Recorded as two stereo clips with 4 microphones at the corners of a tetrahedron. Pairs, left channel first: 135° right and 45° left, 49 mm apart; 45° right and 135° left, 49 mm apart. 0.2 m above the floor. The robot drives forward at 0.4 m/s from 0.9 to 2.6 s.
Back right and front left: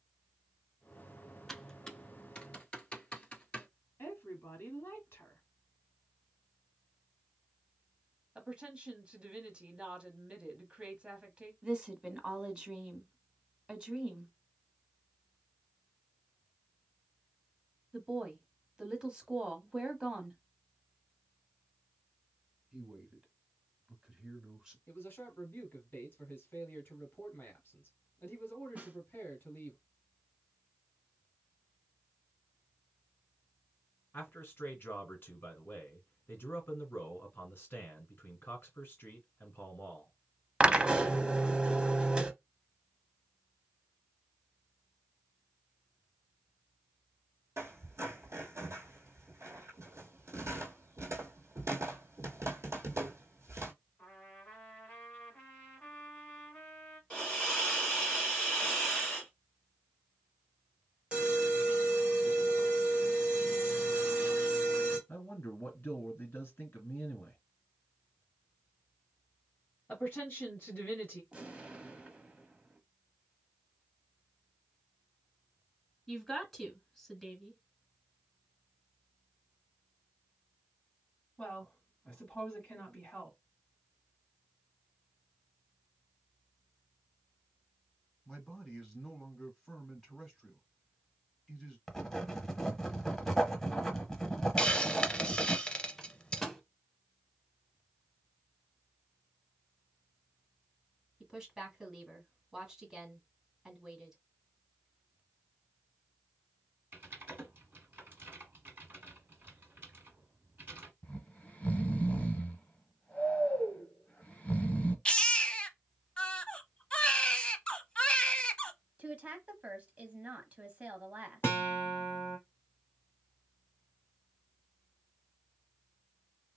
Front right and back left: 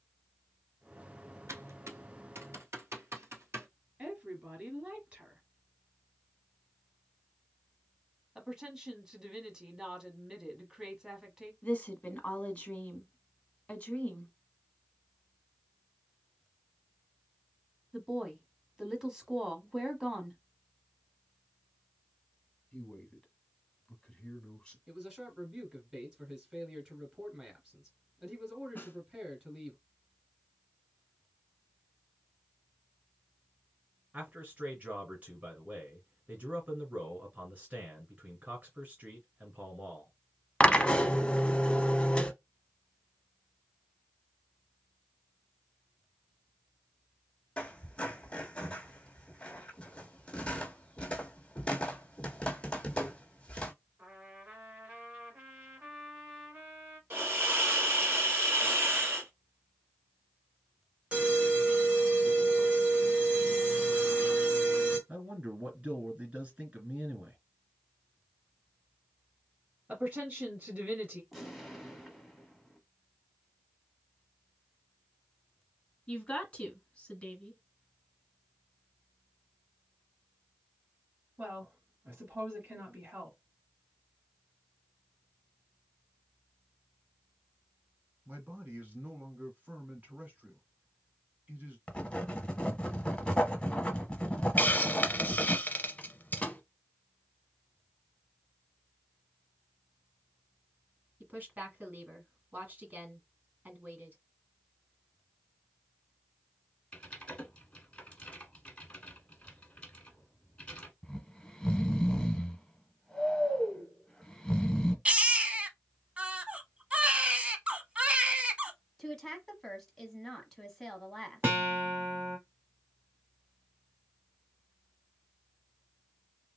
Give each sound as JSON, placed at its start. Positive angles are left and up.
{"t": 1.5, "sound": "typing on a keyboard", "azimuth_deg": 140, "distance_m": 0.6}
{"t": 4.0, "sound": "a woman speaking", "azimuth_deg": -175, "distance_m": 2.0}
{"t": 8.3, "sound": "a woman speaking", "azimuth_deg": 75, "distance_m": 1.0}
{"t": 11.6, "sound": "a woman speaking", "azimuth_deg": -10, "distance_m": 1.3}
{"t": 17.9, "sound": "a woman speaking", "azimuth_deg": 80, "distance_m": 1.1}
{"t": 22.7, "sound": "a man speaking", "azimuth_deg": -10, "distance_m": 1.4}
{"t": 24.9, "sound": "a man speaking", "azimuth_deg": -170, "distance_m": 1.6}
{"t": 28.8, "sound": "a snare drum", "azimuth_deg": -5, "distance_m": 0.9}
{"t": 34.1, "sound": "a man speaking", "azimuth_deg": -175, "distance_m": 2.5}
{"t": 40.6, "sound": "a drill", "azimuth_deg": 0, "distance_m": 0.6}
{"t": 47.6, "sound": "a squeak", "azimuth_deg": 20, "distance_m": 1.2}
{"t": 54.0, "sound": "a trumpet", "azimuth_deg": 165, "distance_m": 2.5}
{"t": 57.1, "sound": "a hiss", "azimuth_deg": 155, "distance_m": 2.0}
{"t": 61.1, "sound": "an alarm", "azimuth_deg": 90, "distance_m": 1.6}
{"t": 65.1, "sound": "a man speaking", "azimuth_deg": -170, "distance_m": 2.5}
{"t": 69.9, "sound": "a woman speaking", "azimuth_deg": 180, "distance_m": 1.9}
{"t": 71.3, "sound": "an explosion", "azimuth_deg": 50, "distance_m": 1.0}
{"t": 76.1, "sound": "a woman speaking", "azimuth_deg": -55, "distance_m": 1.7}
{"t": 81.4, "sound": "a woman speaking", "azimuth_deg": 150, "distance_m": 2.5}
{"t": 88.2, "sound": "a man speaking", "azimuth_deg": 150, "distance_m": 1.9}
{"t": 91.9, "sound": "writing", "azimuth_deg": -65, "distance_m": 1.0}
{"t": 94.6, "sound": "a hiss", "azimuth_deg": -75, "distance_m": 0.7}
{"t": 96.0, "sound": "a microwave", "azimuth_deg": -60, "distance_m": 0.8}
{"t": 101.2, "sound": "a woman speaking", "azimuth_deg": 115, "distance_m": 1.8}
{"t": 106.9, "sound": "typing on a keyboard", "azimuth_deg": 15, "distance_m": 1.4}
{"t": 111.0, "sound": "snoring", "azimuth_deg": -110, "distance_m": 0.9}
{"t": 115.0, "sound": "a baby crying", "azimuth_deg": 170, "distance_m": 0.5}
{"t": 119.0, "sound": "a woman speaking", "azimuth_deg": 30, "distance_m": 1.0}
{"t": 121.4, "sound": "a guitar", "azimuth_deg": 180, "distance_m": 2.0}